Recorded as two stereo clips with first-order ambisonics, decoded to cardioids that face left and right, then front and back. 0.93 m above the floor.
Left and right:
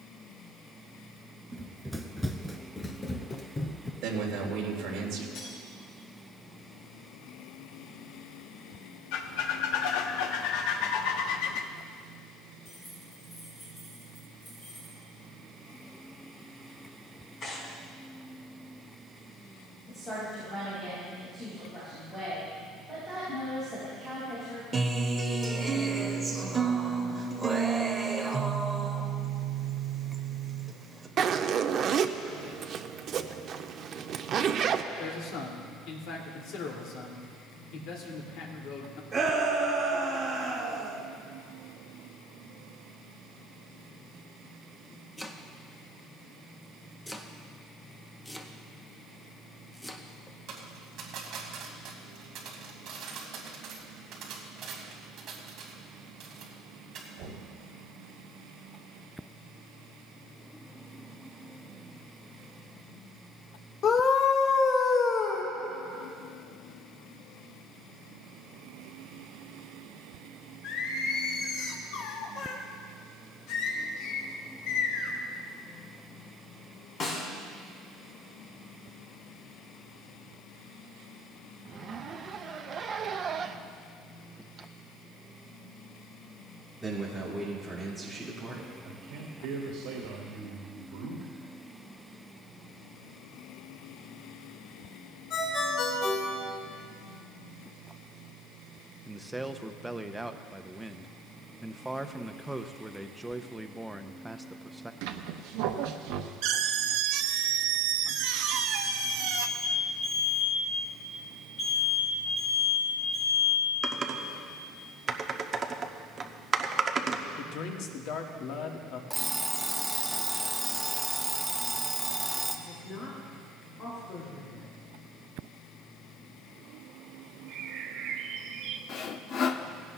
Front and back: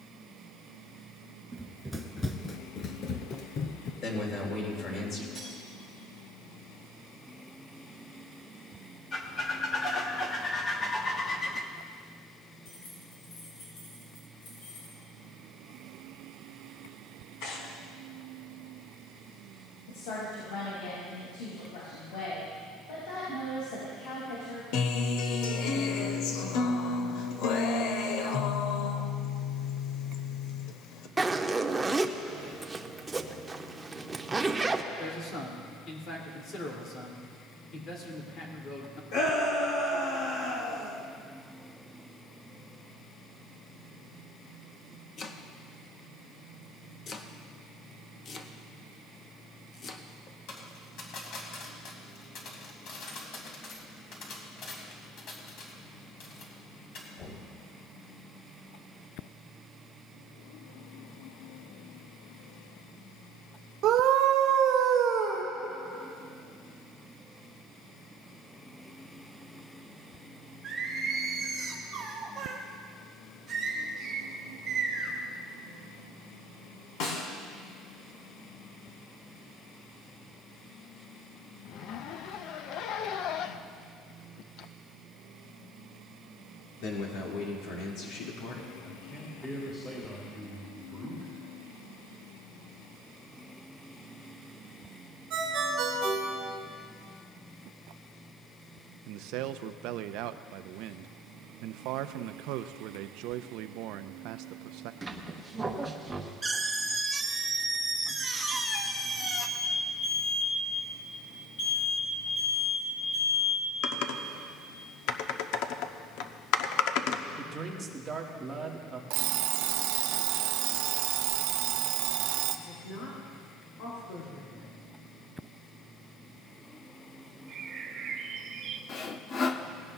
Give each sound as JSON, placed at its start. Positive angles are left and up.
{"t": 1.5, "sound": "running footsteps", "azimuth_deg": -155, "distance_m": 0.9}
{"t": 4.0, "sound": "a man speaking", "azimuth_deg": -50, "distance_m": 3.5}
{"t": 5.3, "sound": "cutlery clinking", "azimuth_deg": 70, "distance_m": 6.5}
{"t": 9.1, "sound": "a squeak", "azimuth_deg": 75, "distance_m": 1.0}
{"t": 12.7, "sound": "keys jangling", "azimuth_deg": 20, "distance_m": 6.5}
{"t": 17.4, "sound": "tearing paper", "azimuth_deg": 30, "distance_m": 2.5}
{"t": 19.9, "sound": "a woman speaking", "azimuth_deg": 10, "distance_m": 5.5}
{"t": 24.7, "sound": "a guitar", "azimuth_deg": -10, "distance_m": 1.0}
{"t": 31.2, "sound": "a zipper", "azimuth_deg": -110, "distance_m": 0.6}
{"t": 35.0, "sound": "a man speaking", "azimuth_deg": 60, "distance_m": 2.5}
{"t": 39.1, "sound": "a shout", "azimuth_deg": -10, "distance_m": 1.8}
{"t": 45.2, "sound": "chopping", "azimuth_deg": 15, "distance_m": 0.8}
{"t": 50.5, "sound": "a dropped coin", "azimuth_deg": -45, "distance_m": 2.5}
{"t": 57.2, "sound": "knocking", "azimuth_deg": -50, "distance_m": 4.5}
{"t": 63.8, "sound": "a scream", "azimuth_deg": 135, "distance_m": 2.5}
{"t": 70.6, "sound": "singing", "azimuth_deg": 115, "distance_m": 1.7}
{"t": 77.0, "sound": "a snare drum", "azimuth_deg": 30, "distance_m": 2.5}
{"t": 81.7, "sound": "a zipper", "azimuth_deg": -30, "distance_m": 0.5}
{"t": 86.8, "sound": "a man speaking", "azimuth_deg": 0, "distance_m": 2.0}
{"t": 88.8, "sound": "a man speaking", "azimuth_deg": -80, "distance_m": 2.0}
{"t": 95.3, "sound": "a ringtone", "azimuth_deg": 135, "distance_m": 4.0}
{"t": 99.1, "sound": "a man speaking", "azimuth_deg": -175, "distance_m": 0.5}
{"t": 105.0, "sound": "a squeak", "azimuth_deg": -100, "distance_m": 0.8}
{"t": 108.5, "sound": "an alarm", "azimuth_deg": 30, "distance_m": 6.0}
{"t": 113.8, "sound": "typing on a keyboard", "azimuth_deg": -20, "distance_m": 0.7}
{"t": 117.4, "sound": "a man speaking", "azimuth_deg": 105, "distance_m": 1.4}
{"t": 119.1, "sound": "an alarm clock", "azimuth_deg": 180, "distance_m": 0.6}
{"t": 122.7, "sound": "a woman speaking", "azimuth_deg": 25, "distance_m": 3.0}
{"t": 127.5, "sound": "a bird", "azimuth_deg": -130, "distance_m": 1.0}
{"t": 128.9, "sound": "sawing", "azimuth_deg": 55, "distance_m": 0.5}